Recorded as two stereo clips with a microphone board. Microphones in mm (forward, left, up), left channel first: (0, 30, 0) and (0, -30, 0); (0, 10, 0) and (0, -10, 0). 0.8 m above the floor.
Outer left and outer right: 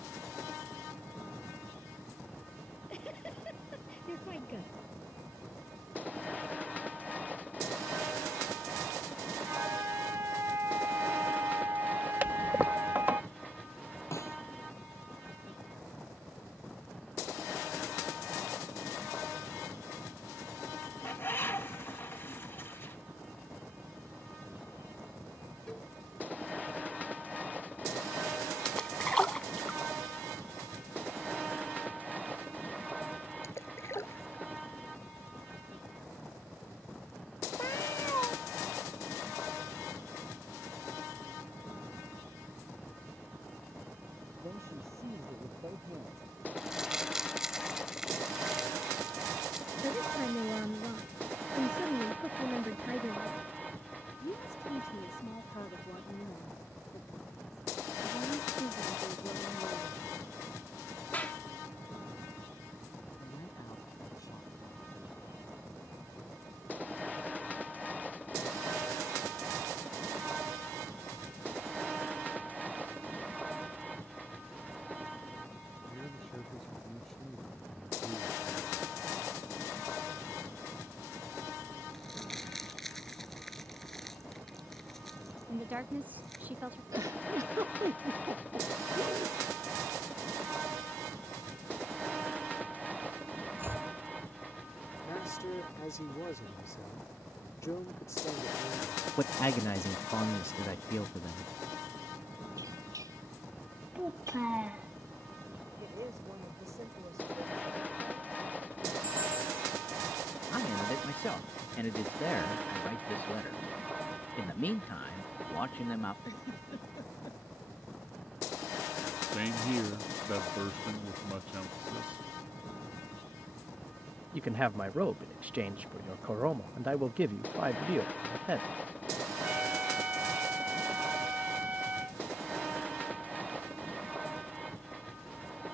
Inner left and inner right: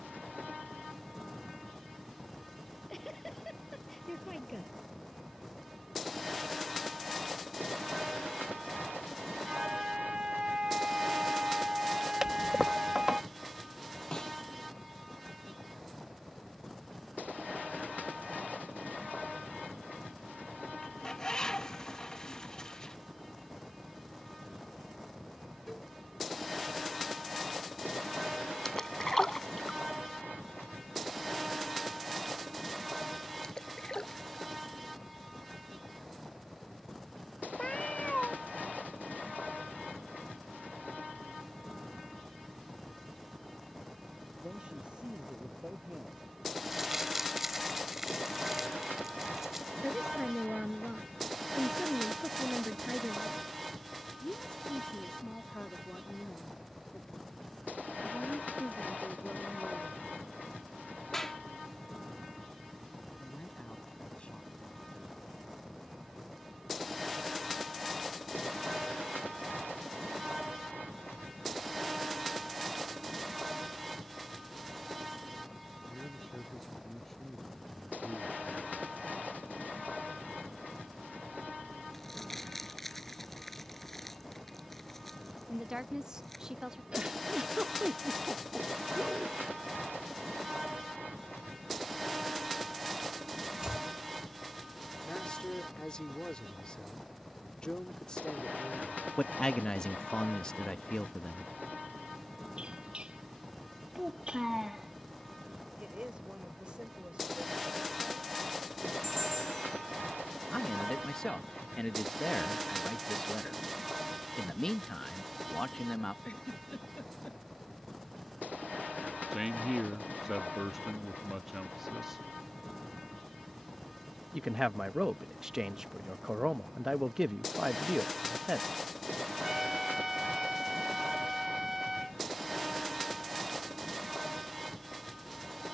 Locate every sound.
2.6 s a giggle: 15° left (ahead or behind)
9.4 s a flute: 50° right (ahead or behind)
12.2 s a toilet flushing: 30° right (ahead or behind)
14.1 s a snare drum: 50° left (ahead or behind)
20.8 s a bird: 35° left (ahead or behind)
25.7 s a cowbell: 15° left (ahead or behind)
28.6 s a splash: 15° left (ahead or behind)
33.4 s a splash: 45° left (ahead or behind)
37.6 s a cat meowing: 50° left (ahead or behind)
44.4 s a man speaking: 55° right (ahead or behind)
46.6 s crumpling: 10° right (ahead or behind)
49.8 s a woman speaking: 15° right (ahead or behind)
54.2 s a woman speaking: 65° left (ahead or behind)
61.1 s a clap: 30° left (ahead or behind)
63.2 s a man speaking: 85° left
75.9 s a man speaking: 10° left (ahead or behind)
81.9 s crumpling: 5° left (ahead or behind)
85.5 s a woman speaking: 30° right (ahead or behind)
86.9 s a giggle: 70° right (ahead or behind)
93.6 s chopping: 35° right (ahead or behind)
95.0 s a man speaking: 55° left (ahead or behind)
99.2 s a man speaking: 45° left (ahead or behind)
102.6 s a squeak: 65° right (ahead or behind)
104.0 s a child speaking: 20° right (ahead or behind)
105.8 s a woman speaking: 65° right (ahead or behind)
109.0 s a bell: 30° left (ahead or behind)
110.5 s a man speaking: 30° left (ahead or behind)
116.2 s a giggle: 75° left (ahead or behind)
119.3 s a man speaking: 20° right (ahead or behind)
124.3 s a man speaking: 25° right (ahead or behind)
129.4 s a trumpet: 25° right (ahead or behind)